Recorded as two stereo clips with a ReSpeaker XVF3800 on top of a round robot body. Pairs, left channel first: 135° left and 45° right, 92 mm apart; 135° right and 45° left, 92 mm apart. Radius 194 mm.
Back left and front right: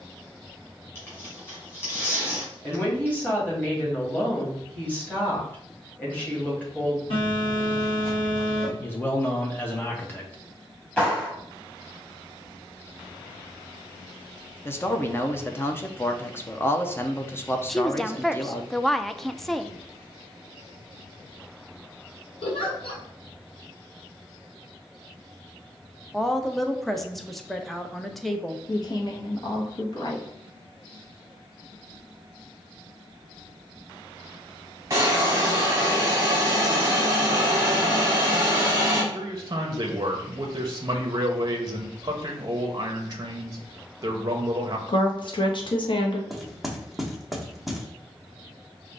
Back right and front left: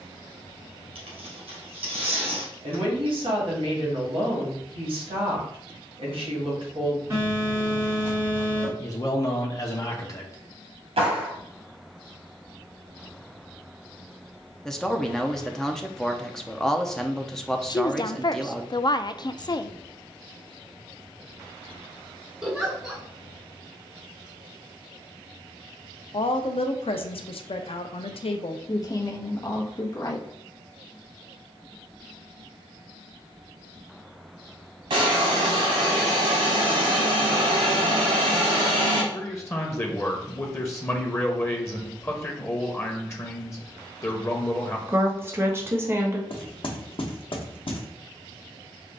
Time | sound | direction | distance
0.9 | tearing paper | 70° left | 2.5 m
2.6 | a woman speaking | 65° left | 2 m
7.1 | a phone buzzing | 110° left | 1.6 m
8.8 | a man speaking | 165° right | 0.9 m
11.0 | a clap | 60° left | 1.8 m
14.7 | a man speaking | 145° left | 0.8 m
17.7 | a woman speaking | 140° right | 0.5 m
22.4 | a giggle | 125° left | 1.6 m
26.1 | a woman speaking | 135° right | 0.6 m
28.7 | a woman speaking | straight behind | 1.1 m
34.9 | a hiss | 20° left | 0.8 m
39.1 | a man speaking | 80° right | 0.9 m
44.9 | a woman speaking | 110° left | 1.2 m
46.3 | knocking | 130° right | 1.0 m